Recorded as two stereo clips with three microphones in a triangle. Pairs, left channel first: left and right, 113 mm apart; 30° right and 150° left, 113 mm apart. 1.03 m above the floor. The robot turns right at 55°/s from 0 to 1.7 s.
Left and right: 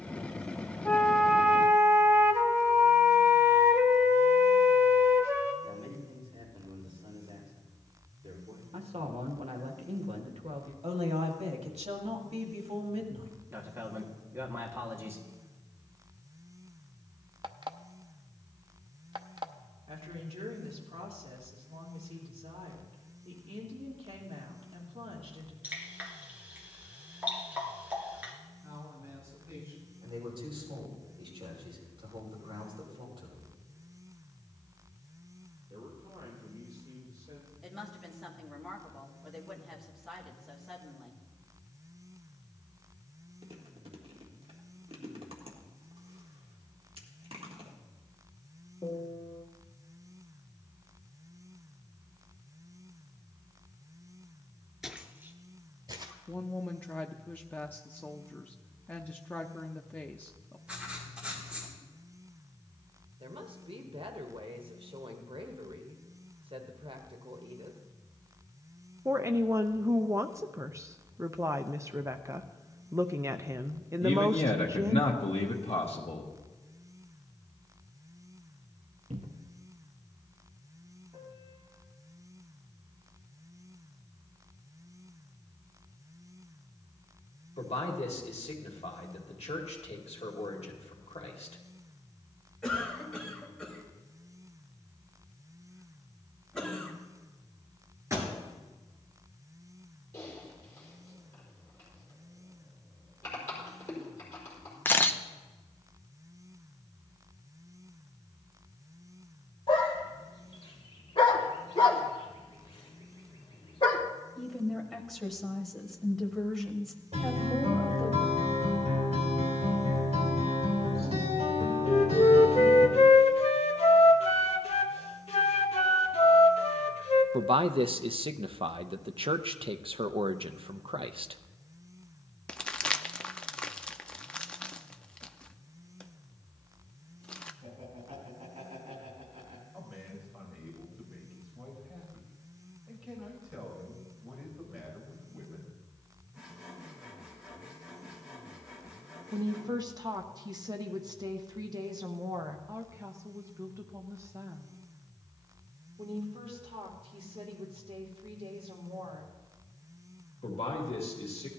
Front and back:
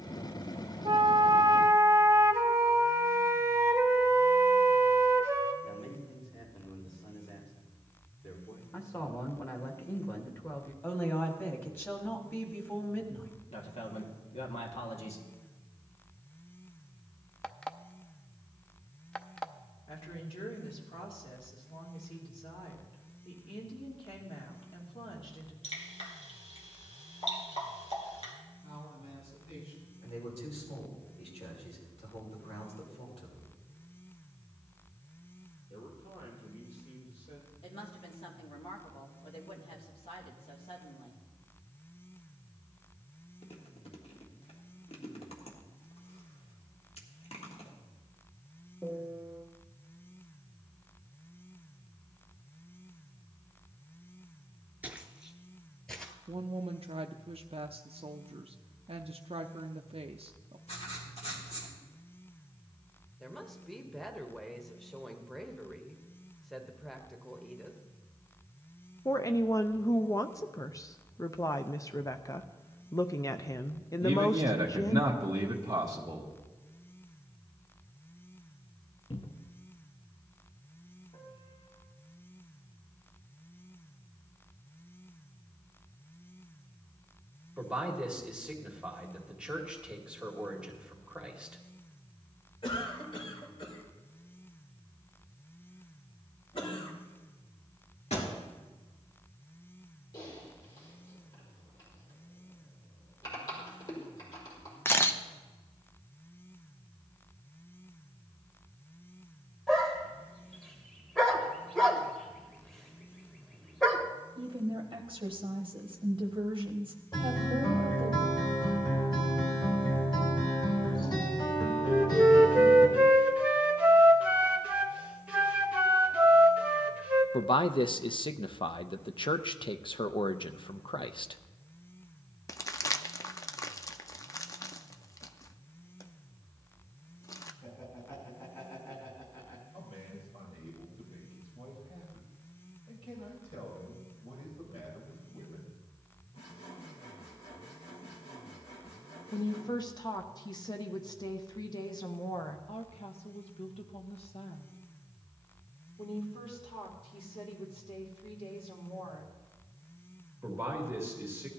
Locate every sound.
0.8 s a flute: 165° left, 1.1 m; by 5.5 s 150° right, 1.1 m
5.6 s a man speaking: 60° right, 4.5 m
8.7 s a man speaking: 95° right, 1.5 m
10.8 s a woman speaking: 100° right, 1.7 m
13.5 s a man speaking: 20° right, 1.8 m
17.4 s an alarm clock: 110° right, 0.5 m
19.9 s a woman speaking: 65° right, 3 m
25.6 s dripping: 15° right, 3 m
28.6 s a man speaking: 25° right, 6 m
30.0 s a man speaking: 50° right, 5.5 m
35.7 s a man speaking: 35° right, 5 m
37.6 s a woman speaking: straight ahead, 2 m
43.4 s chewing: 55° right, 1.7 m
48.8 s a piano: 75° left, 1.1 m
54.8 s footsteps: 170° right, 1.0 m; by 56.1 s 110° right, 1.4 m
56.3 s a woman speaking: 160° left, 0.5 m
60.7 s writing: 10° right, 2.5 m
63.2 s a woman speaking: 115° right, 1.0 m
69.0 s a woman speaking: 55° right, 0.6 m
74.0 s a man speaking: 95° left, 1.2 m
79.1 s a cupboard door: 70° right, 0.7 m
81.1 s a piano: 60° right, 4.5 m
87.6 s a man speaking: 70° left, 2 m
92.6 s a cough: 10° left, 4.5 m
98.1 s a pop: 30° right, 3 m
100.1 s typing on a keyboard: 25° left, 4.5 m
104.8 s a camera shutter: 30° left, 0.6 m
109.7 s a dog barking: 55° left, 1.4 m
114.4 s a woman speaking: 170° left, 1.0 m
117.1 s a guitar: 75° right, 3.5 m
121.9 s a flute: 75° left, 1.1 m
127.3 s a man speaking: 65° right, 0.5 m
132.5 s crumpling: 15° left, 0.5 m
137.6 s laughter: 80° right, 4.5 m
139.7 s a man speaking: 5° right, 4 m
146.3 s sawing: 10° right, 3.5 m
149.3 s a woman speaking: 55° right, 0.9 m
152.7 s a woman speaking: 30° right, 1.1 m
156.0 s a woman speaking: 60° right, 2.5 m
160.4 s a man speaking: 85° left, 1.9 m